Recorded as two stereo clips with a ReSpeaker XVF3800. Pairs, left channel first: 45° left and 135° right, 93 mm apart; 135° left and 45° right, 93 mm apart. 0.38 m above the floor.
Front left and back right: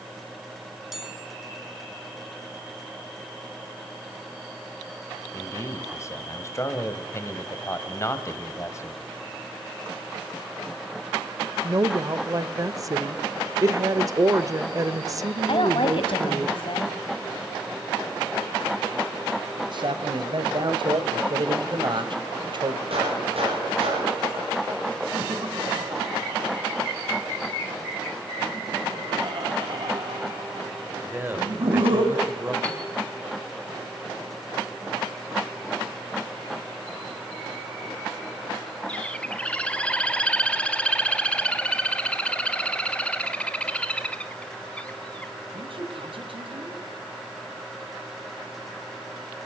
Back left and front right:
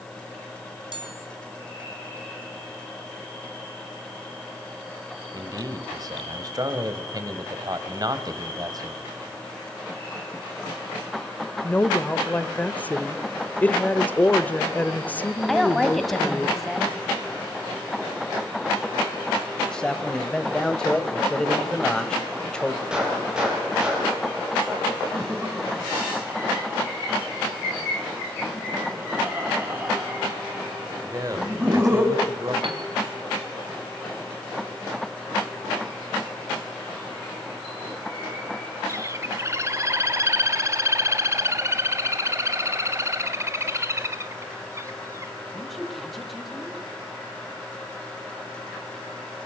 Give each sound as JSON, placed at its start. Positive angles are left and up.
{"t": 0.9, "sound": "a chime", "azimuth_deg": -50, "distance_m": 2.0}
{"t": 5.3, "sound": "a man speaking", "azimuth_deg": -5, "distance_m": 2.0}
{"t": 11.6, "sound": "a woman speaking", "azimuth_deg": -160, "distance_m": 1.0}
{"t": 15.5, "sound": "a woman speaking", "azimuth_deg": 45, "distance_m": 2.5}
{"t": 19.7, "sound": "a man speaking", "azimuth_deg": -145, "distance_m": 2.0}
{"t": 22.9, "sound": "a gunshot", "azimuth_deg": -125, "distance_m": 8.5}
{"t": 25.1, "sound": "laughter", "azimuth_deg": -110, "distance_m": 2.5}
{"t": 31.0, "sound": "a man speaking", "azimuth_deg": -75, "distance_m": 1.9}
{"t": 32.6, "sound": "a piano", "azimuth_deg": -30, "distance_m": 4.0}
{"t": 38.9, "sound": "a bird", "azimuth_deg": -20, "distance_m": 1.1}
{"t": 45.5, "sound": "a woman speaking", "azimuth_deg": -135, "distance_m": 3.0}